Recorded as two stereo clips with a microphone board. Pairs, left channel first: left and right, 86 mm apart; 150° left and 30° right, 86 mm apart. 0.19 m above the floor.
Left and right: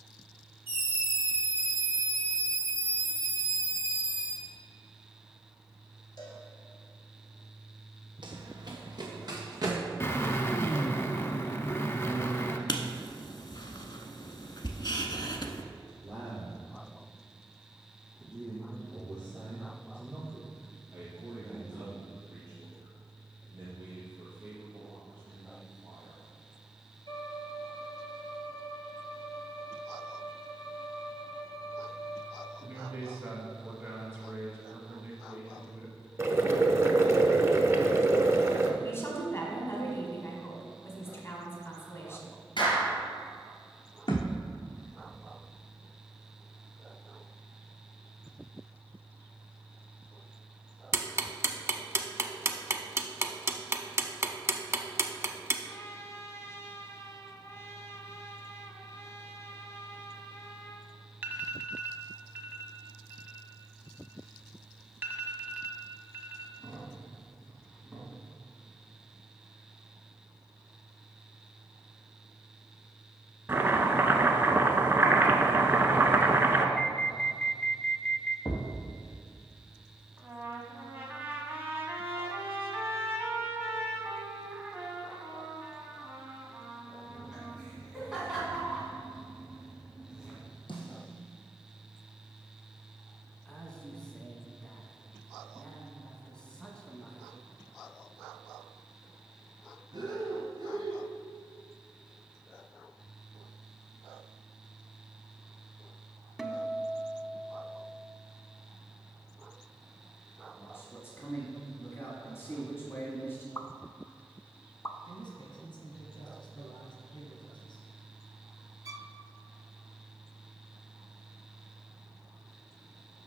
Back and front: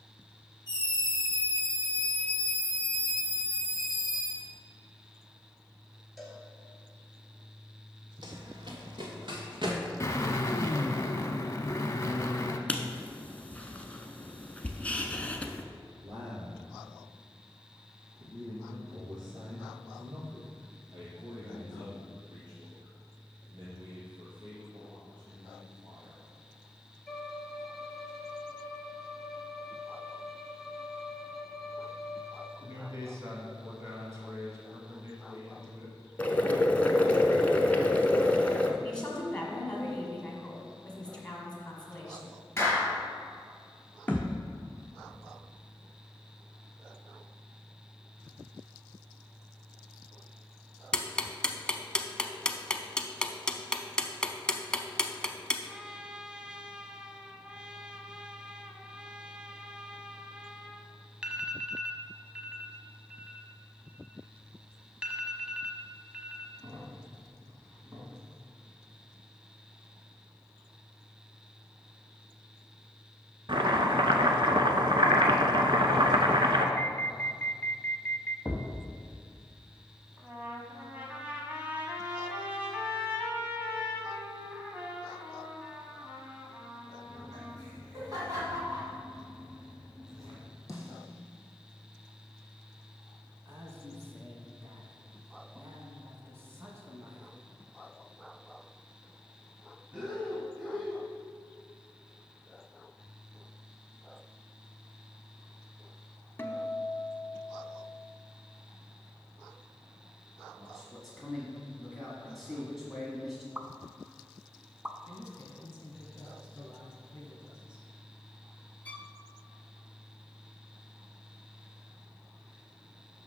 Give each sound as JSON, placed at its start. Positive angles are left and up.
{"t": 0.7, "sound": "a scream", "azimuth_deg": -45, "distance_m": 2.0}
{"t": 6.2, "sound": "a cowbell", "azimuth_deg": 60, "distance_m": 1.7}
{"t": 8.2, "sound": "running footsteps", "azimuth_deg": -65, "distance_m": 1.5}
{"t": 10.0, "sound": "a drill", "azimuth_deg": 125, "distance_m": 0.6}
{"t": 12.7, "sound": "writing", "azimuth_deg": 80, "distance_m": 0.7}
{"t": 16.0, "sound": "a man speaking", "azimuth_deg": -10, "distance_m": 3.0}
{"t": 20.9, "sound": "a man speaking", "azimuth_deg": -35, "distance_m": 3.0}
{"t": 27.1, "sound": "a violin", "azimuth_deg": 60, "distance_m": 1.4}
{"t": 32.6, "sound": "a man speaking", "azimuth_deg": -50, "distance_m": 1.7}
{"t": 36.2, "sound": "boiling", "azimuth_deg": -140, "distance_m": 0.7}
{"t": 38.8, "sound": "a woman speaking", "azimuth_deg": 85, "distance_m": 1.8}
{"t": 42.6, "sound": "a clap", "azimuth_deg": 90, "distance_m": 3.0}
{"t": 44.1, "sound": "a thud", "azimuth_deg": 80, "distance_m": 1.2}
{"t": 50.9, "sound": "ticking", "azimuth_deg": -135, "distance_m": 0.5}
{"t": 55.7, "sound": "a trumpet", "azimuth_deg": 50, "distance_m": 0.6}
{"t": 61.2, "sound": "an alarm", "azimuth_deg": -90, "distance_m": 0.8}
{"t": 66.6, "sound": "a crack", "azimuth_deg": -15, "distance_m": 2.0}
{"t": 73.5, "sound": "chopping", "azimuth_deg": -30, "distance_m": 0.6}
{"t": 76.8, "sound": "an alarm", "azimuth_deg": 155, "distance_m": 0.7}
{"t": 78.5, "sound": "a thud", "azimuth_deg": 50, "distance_m": 1.3}
{"t": 80.2, "sound": "a trumpet", "azimuth_deg": -70, "distance_m": 1.2}
{"t": 87.0, "sound": "laughter", "azimuth_deg": -10, "distance_m": 2.0}
{"t": 90.7, "sound": "a snare drum", "azimuth_deg": 95, "distance_m": 3.0}
{"t": 93.5, "sound": "a man speaking", "azimuth_deg": 15, "distance_m": 1.6}
{"t": 99.9, "sound": "breathing", "azimuth_deg": -110, "distance_m": 2.5}
{"t": 106.4, "sound": "a guitar", "azimuth_deg": -175, "distance_m": 0.6}
{"t": 110.6, "sound": "a man speaking", "azimuth_deg": 55, "distance_m": 1.3}
{"t": 113.5, "sound": "a pop", "azimuth_deg": 40, "distance_m": 0.6}
{"t": 115.1, "sound": "a man speaking", "azimuth_deg": 90, "distance_m": 2.5}
{"t": 118.8, "sound": "a violin", "azimuth_deg": -140, "distance_m": 0.5}